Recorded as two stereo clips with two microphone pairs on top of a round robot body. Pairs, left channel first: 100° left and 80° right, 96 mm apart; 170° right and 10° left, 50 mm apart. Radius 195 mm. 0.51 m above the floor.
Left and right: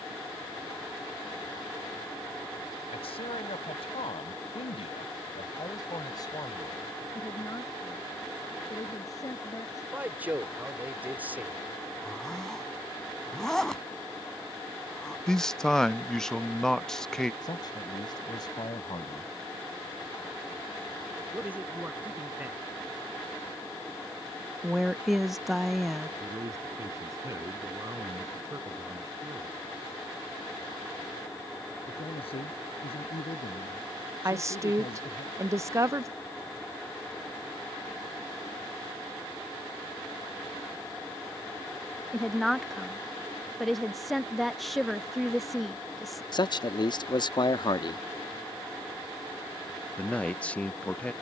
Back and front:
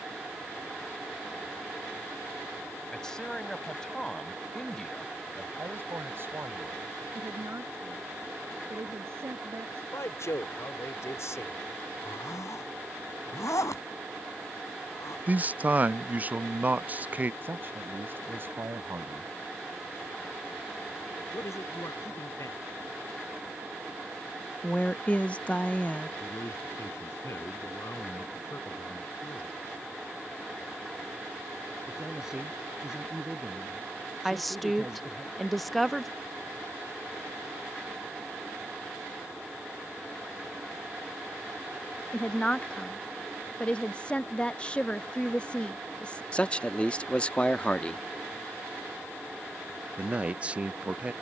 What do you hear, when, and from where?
2.9 s a man speaking: 110° left
5.6 s a man speaking: 50° left
7.2 s a woman speaking: 45° left
9.9 s a man speaking: 155° right
12.0 s a zipper: 175° right
15.3 s a man speaking: 10° left
17.4 s a man speaking: 55° left
21.3 s a man speaking: 155° right
24.6 s a woman speaking: 160° right
26.2 s a man speaking: 140° right
31.9 s a man speaking: 85° left
34.2 s a woman speaking: 85° right
42.1 s a woman speaking: 165° right
46.3 s a man speaking: 125° left
50.0 s a man speaking: 30° left